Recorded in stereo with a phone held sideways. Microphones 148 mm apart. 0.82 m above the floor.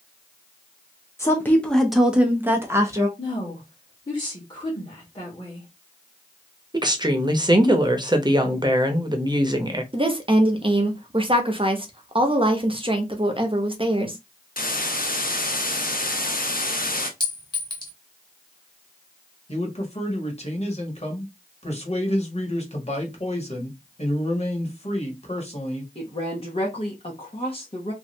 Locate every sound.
1.2 s a woman speaking: 20° left (ahead or behind), 0.7 m; by 3.1 s 20° right (ahead or behind), 1.1 m
3.2 s a woman speaking: 30° left (ahead or behind), 1.2 m
6.7 s a woman speaking: 30° right (ahead or behind), 0.7 m
9.9 s a woman speaking: 35° right (ahead or behind), 0.7 m
14.6 s a hiss: 75° left (ahead or behind), 0.7 m
17.2 s a clink: 30° left (ahead or behind), 1.2 m
19.5 s a man speaking: 45° left (ahead or behind), 1.3 m
25.9 s a woman speaking: 40° left (ahead or behind), 0.9 m